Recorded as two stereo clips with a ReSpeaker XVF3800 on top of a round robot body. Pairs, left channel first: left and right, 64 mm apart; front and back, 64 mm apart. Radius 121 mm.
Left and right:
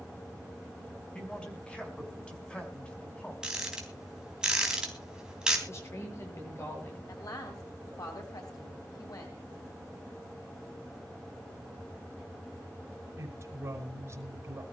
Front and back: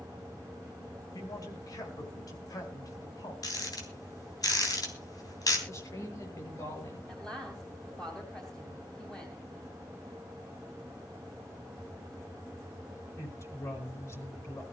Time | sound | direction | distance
1.1 | a man speaking | 15° left | 4.5 m
3.4 | a rattle | 10° right | 3.5 m
5.7 | a woman speaking | 40° left | 7.5 m
7.1 | a woman speaking | 80° left | 3.5 m
13.2 | a woman speaking | 40° right | 5.5 m